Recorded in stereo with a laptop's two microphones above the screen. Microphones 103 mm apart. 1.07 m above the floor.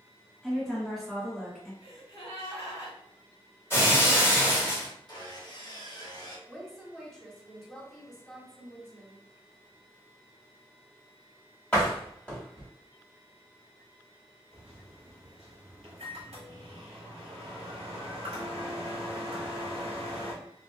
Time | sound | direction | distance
0.4 | a woman speaking | centre (ahead or behind) | 1.3 m
1.8 | a gasp | 70° left (ahead or behind) | 1.4 m
3.7 | breaking glass | 25° left (ahead or behind) | 1.2 m
5.1 | sawing | 40° left (ahead or behind) | 0.6 m
6.5 | a woman speaking | 5° left (ahead or behind) | 1.4 m
11.7 | a door slam | 15° left (ahead or behind) | 1.3 m
14.5 | a microwave | 80° right | 0.9 m